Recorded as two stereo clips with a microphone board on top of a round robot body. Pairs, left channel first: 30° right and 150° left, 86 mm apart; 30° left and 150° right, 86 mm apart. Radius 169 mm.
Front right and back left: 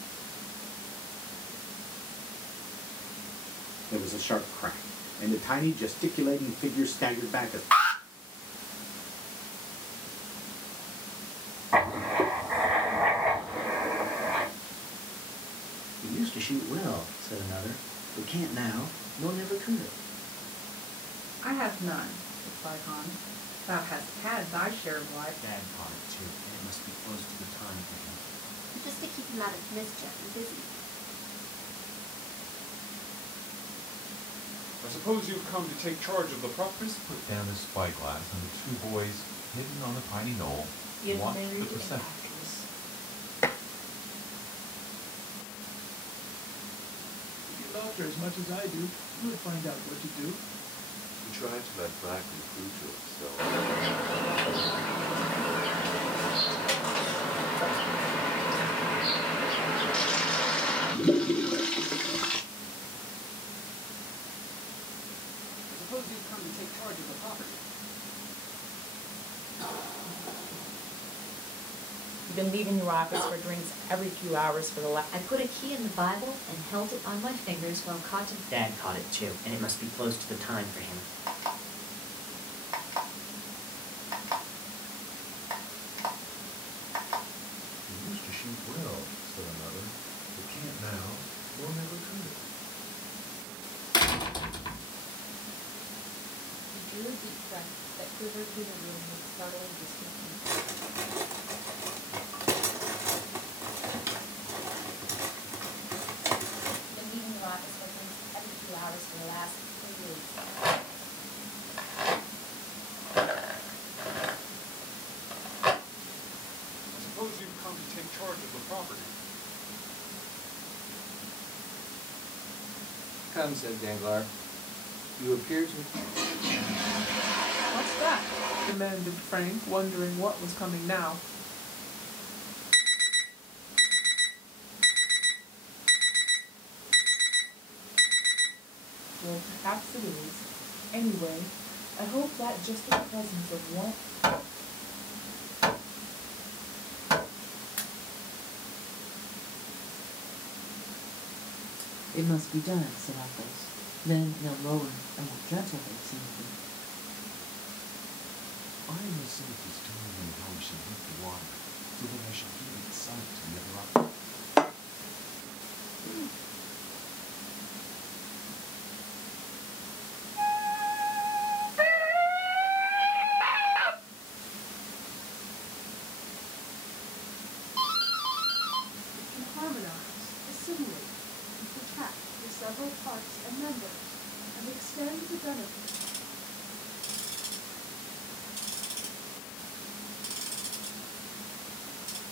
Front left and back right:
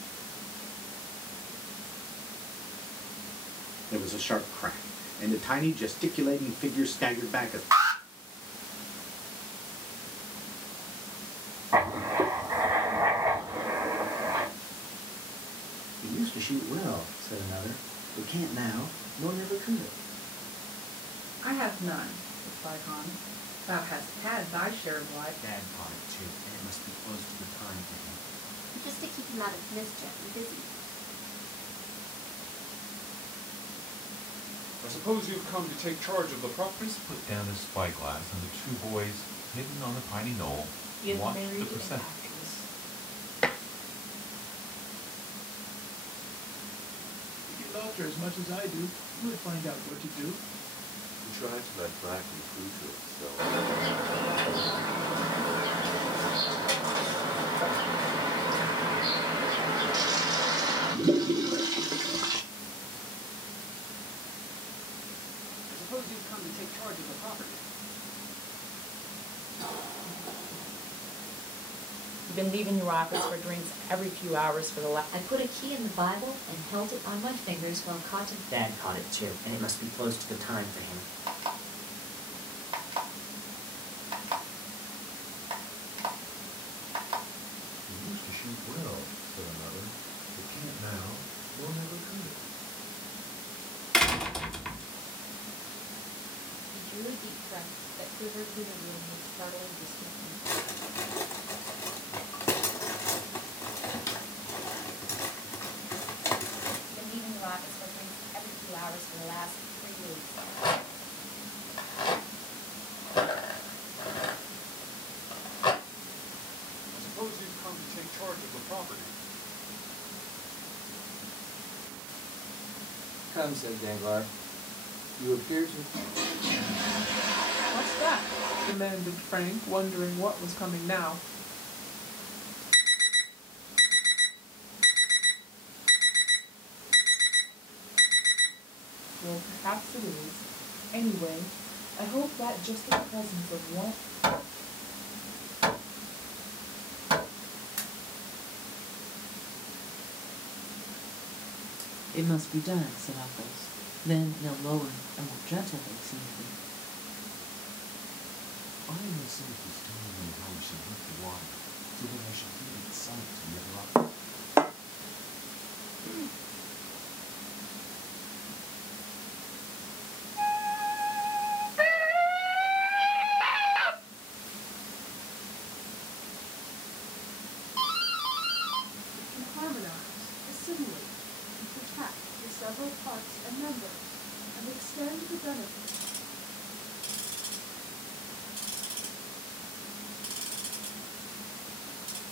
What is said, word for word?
There was a sharp crack, and a tiny gesticulating figure staggered back as "He used to shoot well," said another. "We can't now, nor never could." "I have none," replied Hans. "Thou hast had thy share of life." Dad caught it too, and it must be close to the time to him. Just to keep him out of mischief and busy. "I suppose you've come to take charge of the properties?" Put down his spyglass, and the two boys, hidden on a tiny knoll, watched the procession. If you loved her as much as I do, you would find out what to do. We tried to let Franklin prove to himself. I suppose you've come to take charge of the property. You've been leaving your office for drinks every few hours for the last... I put a key in the Bible and held it on my fingers while contemplating... Dad caught it too, and it must be close to the time for him. "He used to shoot well," said another. "But can't now, nor never could." He drew a deep breath that quivered through the room with startling distinctness. Hours for the last three weeks. I suppose you've come to take charge of the property. "Come," said Danglars. "You appear to..." "What's that?" demanded Frank, wondering what was coming now. "Well, perhaps it is. Anyway, I hope that just the presence of one..." "It must be done," said Athos. Then, in a lower and more gentle voice, he said, "I myself was telling him how we should lift the water, so that I should give it sight to the other eye." Several parts and members, and extend the benefit.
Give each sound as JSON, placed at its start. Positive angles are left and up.
{"t": 3.9, "sound": "a man speaking", "azimuth_deg": -45, "distance_m": 1.1}
{"t": 7.7, "sound": "an alarm", "azimuth_deg": -100, "distance_m": 0.9}
{"t": 11.7, "sound": "writing", "azimuth_deg": -130, "distance_m": 1.5}
{"t": 16.0, "sound": "a man speaking", "azimuth_deg": -130, "distance_m": 1.7}
{"t": 21.4, "sound": "a woman speaking", "azimuth_deg": -150, "distance_m": 2.0}
{"t": 25.4, "sound": "a man speaking", "azimuth_deg": -5, "distance_m": 1.2}
{"t": 28.8, "sound": "a woman speaking", "azimuth_deg": 180, "distance_m": 1.4}
{"t": 34.8, "sound": "a man speaking", "azimuth_deg": -160, "distance_m": 1.3}
{"t": 36.8, "sound": "a man speaking", "azimuth_deg": -35, "distance_m": 1.7}
{"t": 41.0, "sound": "a woman speaking", "azimuth_deg": -20, "distance_m": 1.5}
{"t": 43.4, "sound": "dishes clattering", "azimuth_deg": -40, "distance_m": 0.5}
{"t": 47.5, "sound": "a man speaking", "azimuth_deg": -80, "distance_m": 1.4}
{"t": 51.2, "sound": "a man speaking", "azimuth_deg": -120, "distance_m": 1.9}
{"t": 53.4, "sound": "a bird", "azimuth_deg": -110, "distance_m": 1.6}
{"t": 59.9, "sound": "a toilet flushing", "azimuth_deg": -110, "distance_m": 0.7}
{"t": 65.7, "sound": "a man speaking", "azimuth_deg": -80, "distance_m": 1.2}
{"t": 69.6, "sound": "a cough", "azimuth_deg": -140, "distance_m": 1.5}
{"t": 72.3, "sound": "a woman speaking", "azimuth_deg": 165, "distance_m": 1.0}
{"t": 75.1, "sound": "a woman speaking", "azimuth_deg": -145, "distance_m": 1.9}
{"t": 78.5, "sound": "a man speaking", "azimuth_deg": -145, "distance_m": 1.5}
{"t": 81.3, "sound": "an alarm clock", "azimuth_deg": -155, "distance_m": 1.2}
{"t": 87.9, "sound": "a man speaking", "azimuth_deg": -125, "distance_m": 2.5}
{"t": 93.9, "sound": "a door slam", "azimuth_deg": -50, "distance_m": 1.1}
{"t": 96.7, "sound": "a woman speaking", "azimuth_deg": -165, "distance_m": 1.9}
{"t": 100.5, "sound": "a drawer", "azimuth_deg": 90, "distance_m": 0.7}
{"t": 106.9, "sound": "a woman speaking", "azimuth_deg": -35, "distance_m": 1.6}
{"t": 110.4, "sound": "a rattle", "azimuth_deg": 65, "distance_m": 0.7}
{"t": 116.9, "sound": "a man speaking", "azimuth_deg": -115, "distance_m": 2.5}
{"t": 123.3, "sound": "a man speaking", "azimuth_deg": -135, "distance_m": 1.2}
{"t": 125.9, "sound": "a toilet flushing", "azimuth_deg": -135, "distance_m": 1.6}
{"t": 127.7, "sound": "a woman speaking", "azimuth_deg": 10, "distance_m": 1.2}
{"t": 132.7, "sound": "an alarm", "azimuth_deg": -150, "distance_m": 2.0}
{"t": 139.2, "sound": "a woman speaking", "azimuth_deg": 5, "distance_m": 1.1}
{"t": 142.9, "sound": "hammering", "azimuth_deg": -165, "distance_m": 1.6}
{"t": 147.8, "sound": "a pop", "azimuth_deg": -100, "distance_m": 1.1}
{"t": 152.1, "sound": "a woman speaking", "azimuth_deg": -55, "distance_m": 0.9}
{"t": 158.9, "sound": "a man speaking", "azimuth_deg": 70, "distance_m": 1.1}
{"t": 163.9, "sound": "dishes clattering", "azimuth_deg": -120, "distance_m": 0.6}
{"t": 166.0, "sound": "throat clearing", "azimuth_deg": -75, "distance_m": 0.5}
{"t": 170.4, "sound": "a flute", "azimuth_deg": 165, "distance_m": 0.6}
{"t": 171.8, "sound": "a scream", "azimuth_deg": 130, "distance_m": 0.8}
{"t": 177.8, "sound": "a doorbell", "azimuth_deg": 5, "distance_m": 1.8}
{"t": 179.2, "sound": "a woman speaking", "azimuth_deg": -175, "distance_m": 1.6}
{"t": 185.9, "sound": "ticking", "azimuth_deg": -155, "distance_m": 2.0}